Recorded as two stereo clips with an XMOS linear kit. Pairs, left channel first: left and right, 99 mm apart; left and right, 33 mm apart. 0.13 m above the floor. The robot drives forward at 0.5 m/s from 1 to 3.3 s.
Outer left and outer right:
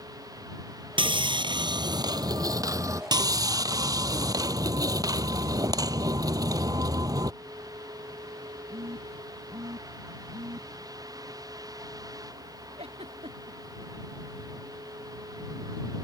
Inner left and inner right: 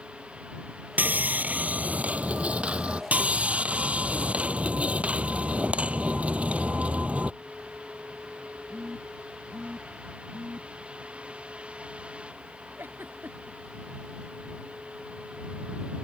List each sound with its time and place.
1.0 s sawing: 60° right (ahead or behind); by 3.0 s 35° right (ahead or behind)
3.1 s sawing: 45° right (ahead or behind); by 7.3 s 40° right (ahead or behind)
8.7 s a phone buzzing: 80° right
12.8 s a giggle: 85° right